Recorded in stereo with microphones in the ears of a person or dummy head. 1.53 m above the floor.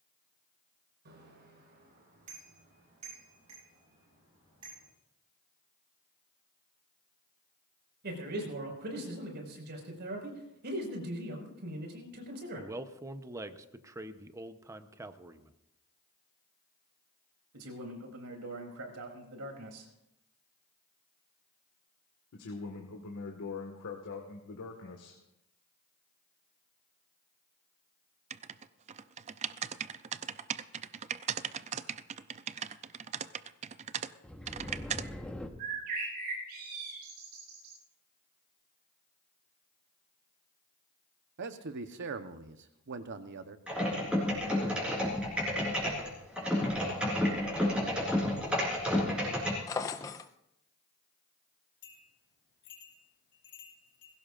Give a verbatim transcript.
If there is moral criticism against suggestive therapy, it is the duty of the community to consider it. Well-formed legs betrayed the old-time cavalryman. The two women opened their door and crept out into the darkness. The two women opened their door and crept out into the darkness. As to the ceremonies, went on the other,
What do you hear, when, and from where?
1.1 s a bicycle bell: 60° right (ahead or behind), 4.5 m; by 4.9 s 25° right (ahead or behind), 8.5 m
8.0 s a man speaking: 55° right (ahead or behind), 5.5 m
12.6 s a man speaking: 15° right (ahead or behind), 0.8 m
17.5 s a man speaking: 80° right, 3 m
22.3 s a man speaking: 65° left (ahead or behind), 1.7 m
28.3 s writing: 30° right (ahead or behind), 0.5 m
34.2 s a sliding door: 5° left (ahead or behind), 1.1 m
35.6 s a bird: 50° right (ahead or behind), 8 m
41.4 s a man speaking: 55° right (ahead or behind), 1.0 m
43.7 s typing on a keyboard: 5° right (ahead or behind), 4 m
49.7 s a drawer: 20° left (ahead or behind), 0.6 m
51.8 s a bell: 65° left (ahead or behind), 4 m